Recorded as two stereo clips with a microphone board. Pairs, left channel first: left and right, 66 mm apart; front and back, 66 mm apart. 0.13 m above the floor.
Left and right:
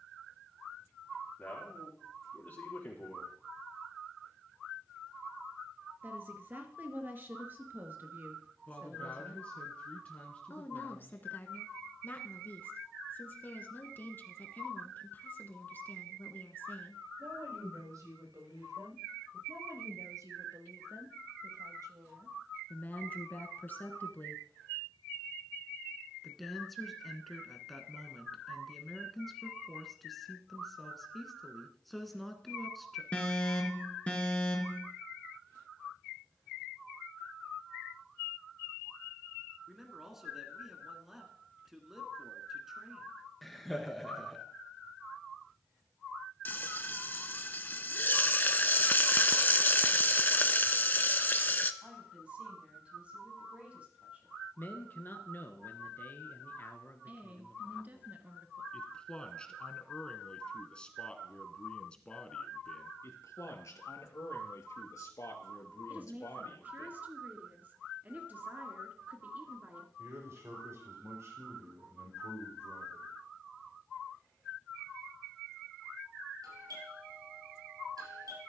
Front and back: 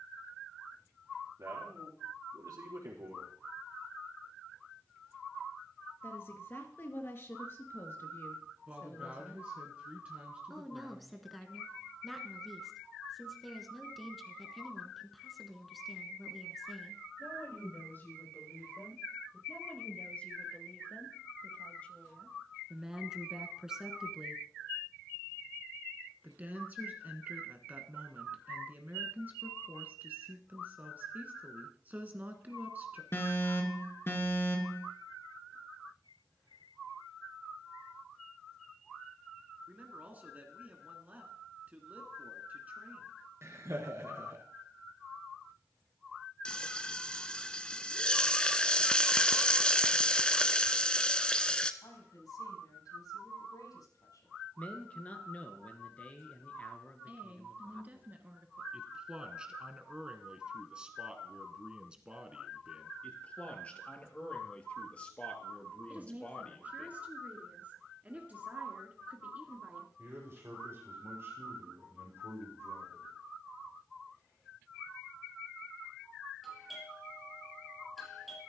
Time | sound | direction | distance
1.4 | a man speaking | 155° left | 4 m
6.0 | a woman speaking | 40° right | 2 m
8.7 | a woman speaking | 130° left | 1.3 m
10.5 | a woman speaking | 90° left | 1.3 m
17.2 | a woman speaking | 60° right | 6 m
19.5 | a woman speaking | 70° right | 2.5 m
22.7 | a woman speaking | 105° left | 1.3 m
26.2 | a woman speaking | 175° left | 1.3 m
33.1 | an alarm | 25° left | 1.8 m
39.7 | a man speaking | 165° right | 1.7 m
43.4 | laughter | straight behind | 1.6 m
46.5 | frying | 60° left | 0.5 m
51.8 | a woman speaking | 20° right | 6.5 m
54.6 | a man speaking | 55° left | 1.5 m
57.1 | a woman speaking | 135° right | 1.4 m
58.7 | a man speaking | 135° left | 1.1 m
63.0 | a man speaking | 65° left | 2.5 m
65.9 | a woman speaking | 135° right | 2.0 m
70.0 | a man speaking | 135° right | 5 m
76.4 | a doorbell | 90° right | 6.5 m